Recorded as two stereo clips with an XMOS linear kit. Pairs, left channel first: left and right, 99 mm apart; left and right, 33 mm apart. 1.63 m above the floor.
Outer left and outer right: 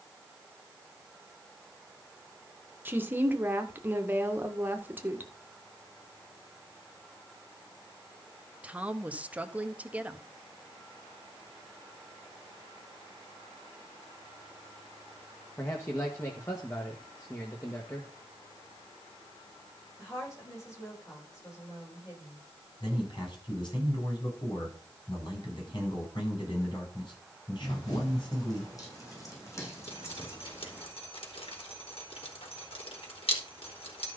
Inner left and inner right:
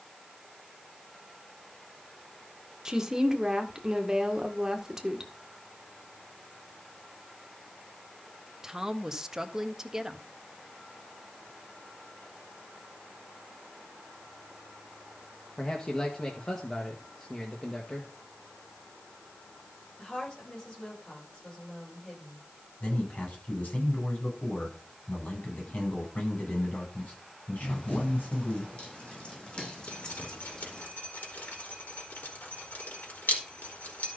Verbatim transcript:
She seemed wrapped in a veil of lassitude. Tom was struggling to get up. Perhaps you'd like to make a fuss about it, sneered the conductor. The heart of Missus Wilcox was alone hidden. Then he passed through the same door as before, and the light of the candle framed it in the darkness, and shot one single...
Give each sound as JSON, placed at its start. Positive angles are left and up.
{"t": 2.9, "sound": "a woman speaking", "side_deg": -20, "distance_m": 1.7}
{"t": 8.6, "sound": "a woman speaking", "side_deg": -15, "distance_m": 1.1}
{"t": 15.6, "sound": "a man speaking", "side_deg": 25, "distance_m": 1.5}
{"t": 20.0, "sound": "a woman speaking", "side_deg": 35, "distance_m": 7.5}
{"t": 22.8, "sound": "a man speaking", "side_deg": 55, "distance_m": 7.5}
{"t": 27.6, "sound": "running footsteps", "side_deg": 45, "distance_m": 6.5}
{"t": 29.9, "sound": "dripping", "side_deg": 70, "distance_m": 4.0}